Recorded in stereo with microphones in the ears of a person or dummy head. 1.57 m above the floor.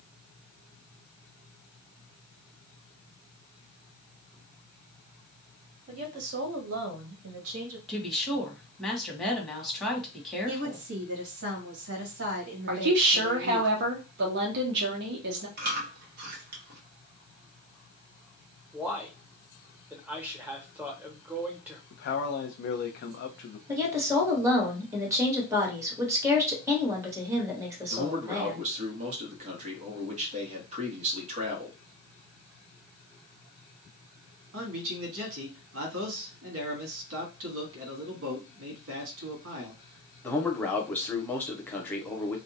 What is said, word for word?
But yet the soul alone, in the change of... To be sure, Master Meadow-Mouse tried to be careful. He would see that a sum was set aside in the... Are you sure, however, the London journey is not... Why? Then I should have thought of going to... The power lines merely come up to the... But yet the soul alone, in the change of bodies, would scarce to anyone but to him that makes the soul man. The homeward route was through most of the country over which they had previously traveled. On reaching the jetty, Athos and Aramis stopped to look at a little boat made fast to a pile. The homeward route was through most of the country over which...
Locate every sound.
5.9 s a woman speaking: 35° right (ahead or behind), 0.7 m; by 7.8 s 70° right (ahead or behind), 1.4 m
7.9 s a woman speaking: 5° left (ahead or behind), 1.3 m
10.5 s a woman speaking: 75° right (ahead or behind), 1.2 m
12.7 s a woman speaking: 60° right (ahead or behind), 0.7 m
15.6 s chewing: 50° right (ahead or behind), 1.2 m
18.7 s a man speaking: 5° right (ahead or behind), 0.6 m
21.9 s a man speaking: 55° left (ahead or behind), 0.5 m
23.7 s a woman speaking: 15° right (ahead or behind), 1.4 m
27.9 s a man speaking: 35° right (ahead or behind), 1.2 m
34.5 s a man speaking: 75° right (ahead or behind), 1.4 m
40.2 s a man speaking: 5° left (ahead or behind), 0.6 m